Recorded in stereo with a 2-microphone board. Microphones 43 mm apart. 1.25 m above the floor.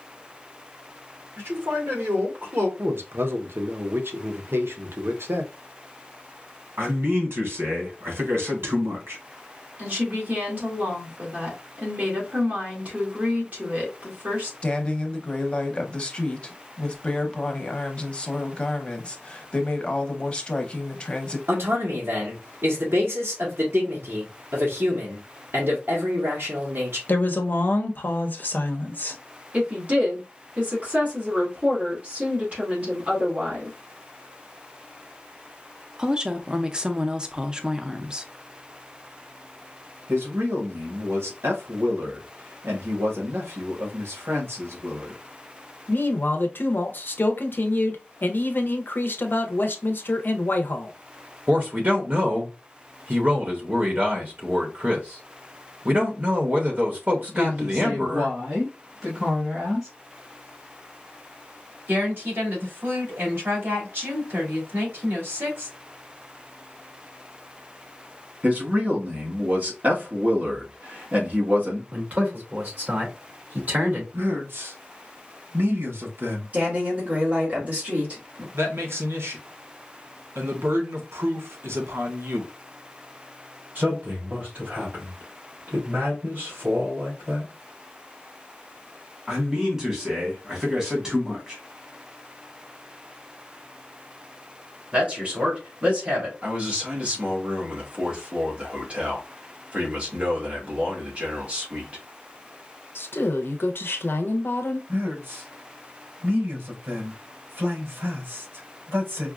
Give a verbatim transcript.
Did you find any old cloak? I was puzzled to know which invitation to accept. I mean to say, I think I said too much. And she began to long for that, and made up her mind to agree to it the first. Standing in the grey light of the street, with bare brawny arms and soiled garments, they made all the more striking the transit. Autonomy, then, is the basis of the dignity of a human and of every rational nature. There was a long pause of silence. If he did, his success as a reporter soon determined him otherwise. Polish up or make someone else polish my arms. His real name was F. Willard, and he was a nephew of Miss Frances Willard. Meanwhile, the tumults still continued and even increased about Westminster and Whitehall. Of course, we don't know. He rolled his worried eyes toward Chris. We don't know whether those folks got to the Emperor. Why? The coroner asked. Guaranteed under the Food and Drug Act, June thirtieth, nineteen oh six. His real name was F. Willard, and he wasn't. When Teufelsborst saw it, he turned and. Birds. Millions of them. Standing in the grey light of the street. That makes an issue, and the burden of proof is upon you. Something must have happened. Did madness fall like that? I mean to say, I think I said too much. That's your sort. Let's have it. I was assigned a small room on the fourth floor of the hotel, for you must know that I belong to the general suite. Still, you go to Schlangenbaden? Birds. Millions of them. Flying fast. That's it.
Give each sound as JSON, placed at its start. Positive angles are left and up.
{"t": 1.4, "sound": "a man speaking", "side_deg": -55, "distance_m": 1.6}
{"t": 2.8, "sound": "a man speaking", "side_deg": -70, "distance_m": 0.7}
{"t": 6.8, "sound": "a man speaking", "side_deg": -65, "distance_m": 1.8}
{"t": 9.8, "sound": "a woman speaking", "side_deg": -35, "distance_m": 1.9}
{"t": 14.6, "sound": "a woman speaking", "side_deg": 20, "distance_m": 0.8}
{"t": 21.5, "sound": "a man speaking", "side_deg": -55, "distance_m": 1.4}
{"t": 27.1, "sound": "a woman speaking", "side_deg": 50, "distance_m": 0.8}
{"t": 29.5, "sound": "a woman speaking", "side_deg": -35, "distance_m": 1.9}
{"t": 36.0, "sound": "a woman speaking", "side_deg": -20, "distance_m": 0.6}
{"t": 40.1, "sound": "a man speaking", "side_deg": -70, "distance_m": 1.4}
{"t": 45.9, "sound": "a man speaking", "side_deg": 50, "distance_m": 0.6}
{"t": 51.5, "sound": "a man speaking", "side_deg": -45, "distance_m": 0.8}
{"t": 57.3, "sound": "a woman speaking", "side_deg": -10, "distance_m": 1.5}
{"t": 61.9, "sound": "a woman speaking", "side_deg": -55, "distance_m": 2.5}
{"t": 68.4, "sound": "a man speaking", "side_deg": -35, "distance_m": 1.5}
{"t": 71.9, "sound": "a man speaking", "side_deg": -35, "distance_m": 2.5}
{"t": 74.1, "sound": "a man speaking", "side_deg": -55, "distance_m": 1.3}
{"t": 76.5, "sound": "a woman speaking", "side_deg": -30, "distance_m": 1.9}
{"t": 78.5, "sound": "a man speaking", "side_deg": -80, "distance_m": 1.4}
{"t": 83.8, "sound": "a man speaking", "side_deg": -30, "distance_m": 3.0}
{"t": 89.3, "sound": "a man speaking", "side_deg": -10, "distance_m": 1.6}
{"t": 94.9, "sound": "a man speaking", "side_deg": -25, "distance_m": 2.5}
{"t": 96.4, "sound": "a man speaking", "side_deg": -30, "distance_m": 1.6}
{"t": 103.0, "sound": "a woman speaking", "side_deg": 55, "distance_m": 0.7}
{"t": 104.9, "sound": "a man speaking", "side_deg": -50, "distance_m": 3.0}